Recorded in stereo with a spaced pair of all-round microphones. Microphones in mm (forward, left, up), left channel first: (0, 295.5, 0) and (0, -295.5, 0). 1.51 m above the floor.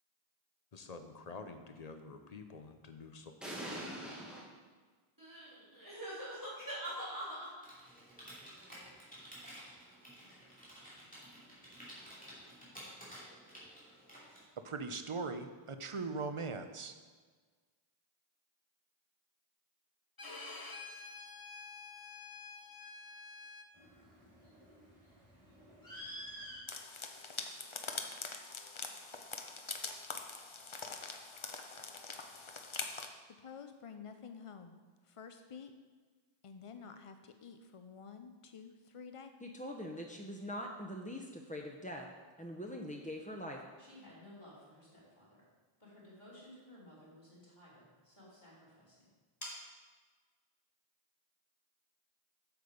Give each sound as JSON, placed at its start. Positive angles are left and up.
{"t": 0.7, "sound": "a man speaking", "side_deg": 80, "distance_m": 0.9}
{"t": 3.4, "sound": "an explosion", "side_deg": 0, "distance_m": 1.6}
{"t": 5.2, "sound": "crying", "side_deg": -30, "distance_m": 2.5}
{"t": 7.6, "sound": "typing on a keyboard", "side_deg": 15, "distance_m": 2.5}
{"t": 14.6, "sound": "a man speaking", "side_deg": -55, "distance_m": 0.7}
{"t": 20.2, "sound": "a violin", "side_deg": 35, "distance_m": 0.7}
{"t": 23.7, "sound": "a bird", "side_deg": 65, "distance_m": 4.5}
{"t": 26.7, "sound": "frying", "side_deg": 50, "distance_m": 0.7}
{"t": 33.3, "sound": "a woman speaking", "side_deg": 60, "distance_m": 0.6}
{"t": 39.4, "sound": "a woman speaking", "side_deg": 15, "distance_m": 0.6}
{"t": 43.8, "sound": "a woman speaking", "side_deg": 55, "distance_m": 3.0}
{"t": 49.4, "sound": "sawing", "side_deg": 30, "distance_m": 2.5}